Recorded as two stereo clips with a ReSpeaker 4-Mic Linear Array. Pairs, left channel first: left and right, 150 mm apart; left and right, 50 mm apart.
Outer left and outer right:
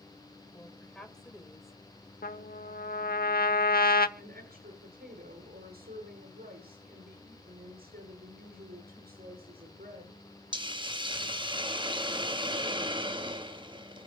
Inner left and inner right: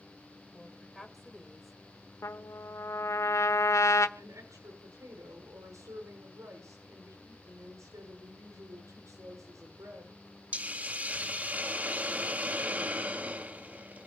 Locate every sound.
0.5 s a woman speaking: 10° left (ahead or behind), 3.5 m; by 1.8 s 5° right (ahead or behind), 3 m
2.2 s a trumpet: 75° left (ahead or behind), 1.0 m
4.2 s a woman speaking: 80° right, 9 m
10.5 s a hiss: 30° right (ahead or behind), 1.3 m